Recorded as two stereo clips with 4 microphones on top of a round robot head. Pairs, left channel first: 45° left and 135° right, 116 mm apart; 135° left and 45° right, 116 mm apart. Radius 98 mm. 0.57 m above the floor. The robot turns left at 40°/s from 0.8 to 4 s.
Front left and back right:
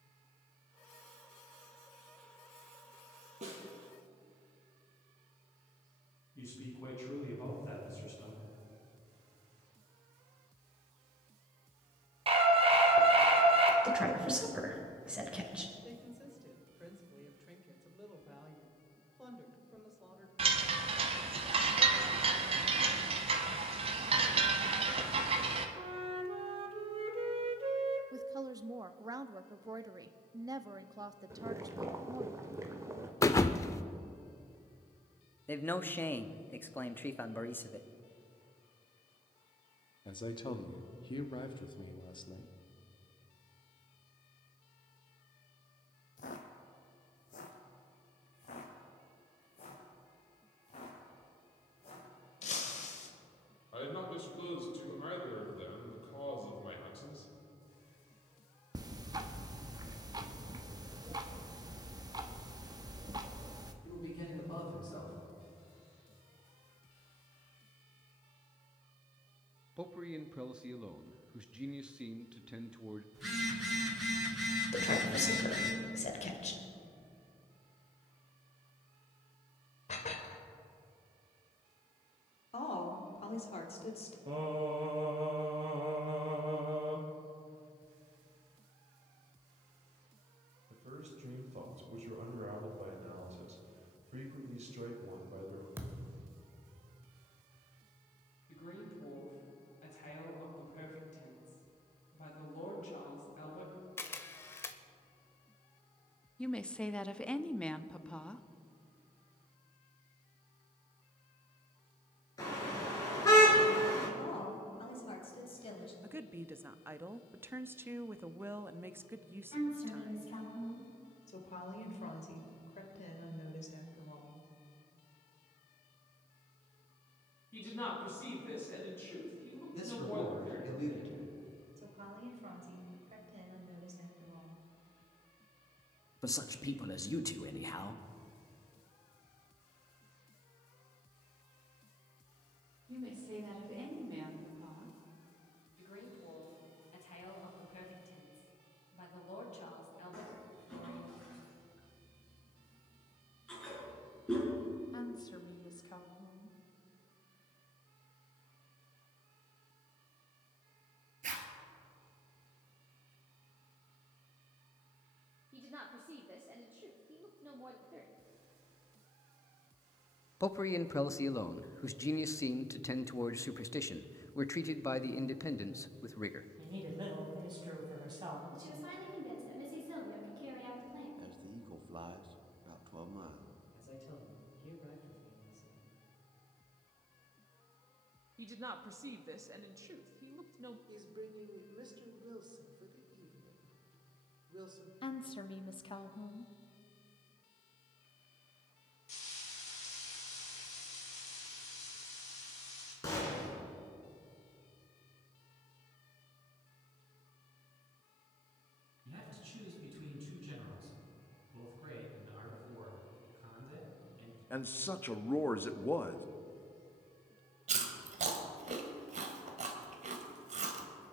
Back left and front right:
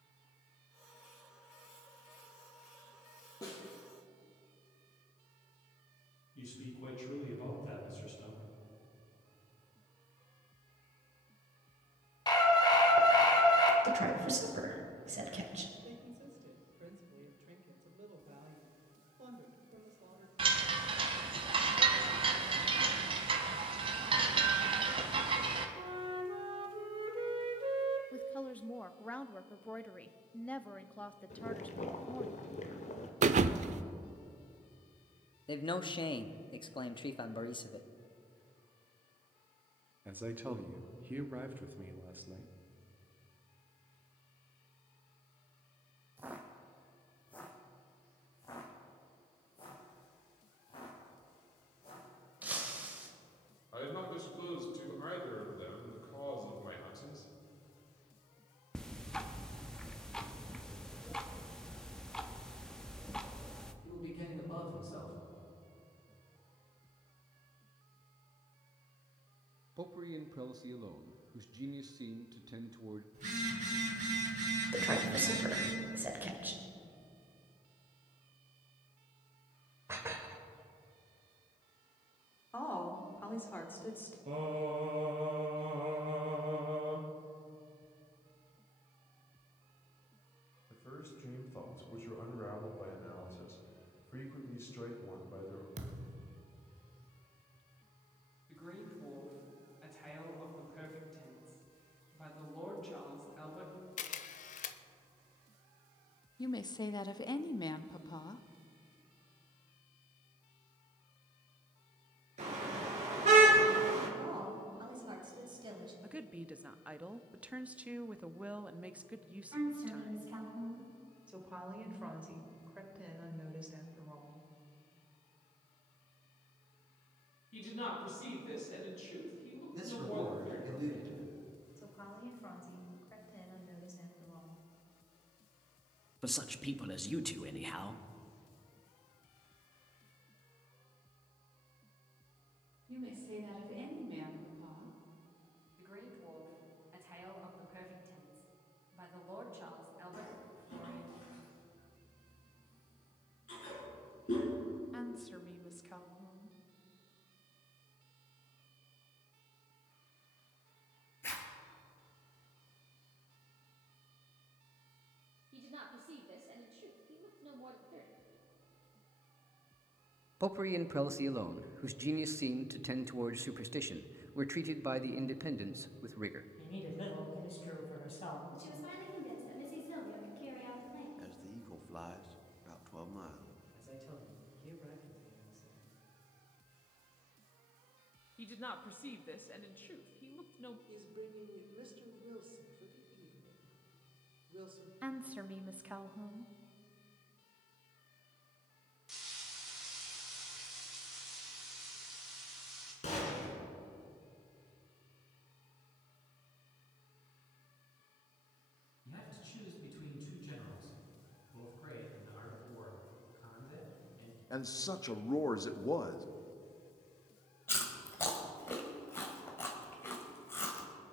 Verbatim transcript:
You speak quite truly about that, Mister Stump. The card for supper, said Ketch. They consisted principally of trinkets of little value, plundered from the slaughtered. With colors more, groundwork or broidery, never in cloth that Tartars made more. They've no shame, exclaimed Trifon Borisovich. As I told you, he arrived with me last night. I have not disclosed to either of them the cause of my absence. He will be getting above himself. Popery and prelacy alone, whose genius seemed to tend toward... The cardinal super, said Ketch. Oh, Polly's heart stood still. The first dream thoughts, which are unraveled by analysis, frequently strike one by their own. The Green Dwarf, A Tale of the Perfect Tense, by the Lord Charles Albert. You may say that of any man, Papa. A good bee does not idle, but turns to with a will and makes good use of its time. So Polly and Phronsie crept in unnoticed after all. He did not perceive this, and in truth, he looked this no reward eluded him. So Polly and Phronsie crept in unnoticed after all. For such people as you two, anyhow. You may say that of any man, Papa. The Green Dwarf, A Tale of the Perfect Tense, by the Lord Charles Albert. Answer me, Miss Calhoun. He did not perceive this, and in truth, he looked no more than thirty. Popery and prelacy alone, whose genius seemed to tend towards superstition, were treated by the independents with rigor. He needed little, but is true for herself. She was finally convinced that Missy Sylvia could carry out the plan. As the eagle flies, about twelve miles. As I told you, he arrived with me last night. He did not perceive this, and in truth, he looked no... He's bringing Mister Wilson for the evening. Wilson. Answer me, Miss Calhoun. And such a roar as it was.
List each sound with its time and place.
3.4 s a snare drum: 165° right, 4 m; by 3.6 s 175° right, 4 m
6.3 s a man speaking: 110° left, 6.5 m
12.3 s a scream: 170° right, 2.5 m
13.8 s a woman speaking: 55° right, 3 m
15.8 s a woman speaking: 45° right, 2.5 m
20.4 s a chime: 95° right, 1.1 m
25.8 s a flute: 95° right, 1.1 m
28.1 s a woman speaking: 155° right, 0.7 m
31.3 s boiling: 160° left, 1.0 m
33.2 s a thud: 20° right, 0.5 m
35.5 s a man speaking: 110° left, 0.8 m
40.0 s a man speaking: 25° left, 1.1 m
46.2 s footsteps: 25° left, 1.3 m; by 52.1 s 90° left, 5 m
52.4 s breaking glass: 30° left, 2 m
53.7 s a man speaking: 80° left, 3.5 m
58.8 s ticking: 145° right, 1.2 m
63.8 s a man speaking: 95° left, 7.5 m
69.8 s a man speaking: 60° right, 0.6 m
73.1 s a phone buzzing: 50° right, 5 m
74.7 s a woman speaking: 30° left, 2 m
79.9 s dishes clattering: 25° left, 1.5 m
82.5 s a woman speaking: 65° left, 2 m
84.3 s singing: 80° right, 3 m
90.7 s a man speaking: 155° right, 2.5 m
95.8 s a thud: 60° right, 1.1 m
98.5 s a woman speaking: 45° left, 3.5 m
104.0 s a camera shutter: 115° left, 0.6 m
106.4 s a woman speaking: 120° left, 0.7 m
112.4 s a car horn: 15° right, 3.5 m
114.2 s a woman speaking: 5° left, 3.5 m
116.0 s a woman speaking: 105° right, 0.7 m
119.5 s a woman speaking: 15° left, 7 m
121.3 s a woman speaking: 35° left, 2.5 m
127.5 s a woman speaking: 115° left, 5 m
129.7 s a man speaking: 15° left, 5 m
131.8 s a woman speaking: 160° right, 3 m
136.2 s a man speaking: 50° left, 1.1 m
142.9 s a woman speaking: 85° right, 2.5 m
145.8 s a woman speaking: 25° left, 3.5 m
150.1 s a toilet flushing: 130° left, 6 m
154.9 s a woman speaking: 45° left, 1.4 m
161.2 s a zipper: 155° right, 2 m
165.5 s a woman speaking: 65° right, 1.3 m
170.4 s a man speaking: straight ahead, 0.7 m
176.6 s a man speaking: 170° left, 4 m
178.5 s a woman speaking: 165° left, 5.5 m
181.2 s a man speaking: 135° right, 1.1 m
183.7 s a man speaking: 45° left, 3.5 m
188.4 s a woman speaking: 165° right, 0.9 m
190.9 s a woman speaking: 85° right, 1.6 m
195.0 s a woman speaking: 30° left, 0.9 m
199.1 s frying: 40° left, 4 m
203.0 s a gunshot: 110° left, 3.5 m
209.1 s a man speaking: 175° right, 6 m
214.5 s a man speaking: 105° left, 0.8 m
217.7 s chewing: 155° right, 1.8 m